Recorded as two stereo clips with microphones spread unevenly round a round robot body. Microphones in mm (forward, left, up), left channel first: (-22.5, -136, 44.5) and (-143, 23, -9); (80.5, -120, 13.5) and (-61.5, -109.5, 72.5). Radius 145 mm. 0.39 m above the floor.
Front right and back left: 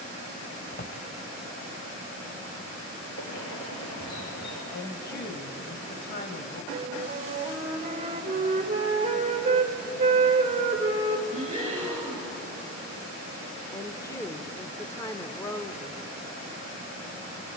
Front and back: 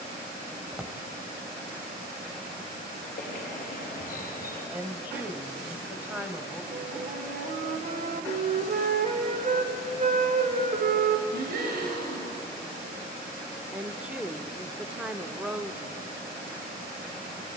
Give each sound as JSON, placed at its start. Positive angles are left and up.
{"t": 0.7, "sound": "a drawer", "azimuth_deg": -90, "distance_m": 1.0}
{"t": 3.2, "sound": "a bird", "azimuth_deg": -20, "distance_m": 3.5}
{"t": 4.7, "sound": "a woman speaking", "azimuth_deg": -95, "distance_m": 2.0}
{"t": 6.7, "sound": "a flute", "azimuth_deg": 135, "distance_m": 1.6}
{"t": 11.3, "sound": "a gasp", "azimuth_deg": -170, "distance_m": 4.0}
{"t": 13.7, "sound": "a woman speaking", "azimuth_deg": 40, "distance_m": 0.8}